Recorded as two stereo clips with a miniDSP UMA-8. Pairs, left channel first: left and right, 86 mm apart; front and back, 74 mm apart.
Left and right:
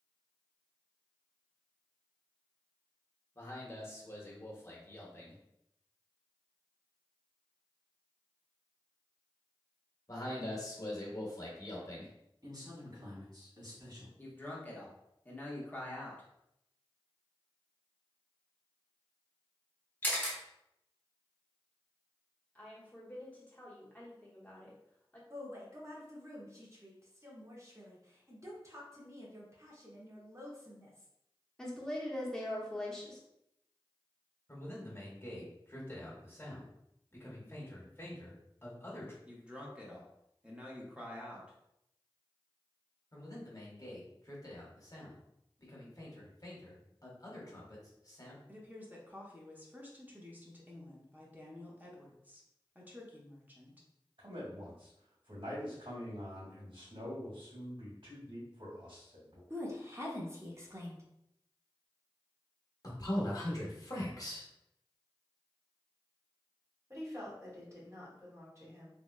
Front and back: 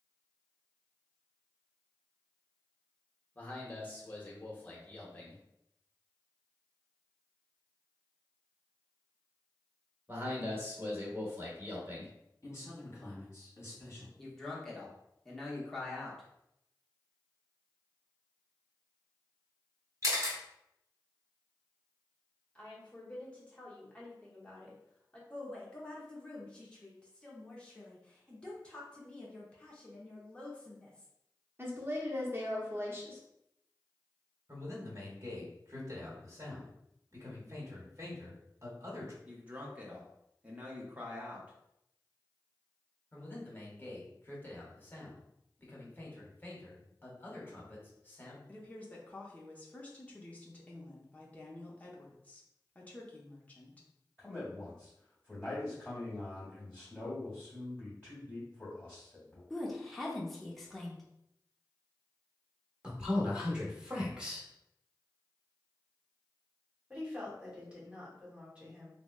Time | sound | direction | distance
3.4 | a man speaking | 50° left | 1.0 m
10.1 | a man speaking | 125° left | 1.1 m
12.4 | a man speaking | 50° right | 1.9 m
14.2 | a man speaking | 70° left | 0.8 m
20.0 | a camera shutter | 155° left | 0.8 m
22.6 | a woman speaking | 40° left | 1.0 m
25.3 | a woman speaking | 65° right | 1.1 m
31.6 | a woman speaking | 170° left | 0.8 m
34.5 | a man speaking | 150° left | 1.3 m
39.2 | a man speaking | 145° right | 0.7 m
43.1 | a man speaking | 55° left | 1.1 m
48.5 | a woman speaking | 40° right | 0.7 m
54.2 | a man speaking | 85° right | 1.9 m
59.5 | a woman speaking | 85° right | 0.7 m
62.8 | a man speaking | 105° left | 1.2 m
66.9 | a woman speaking | 115° right | 1.5 m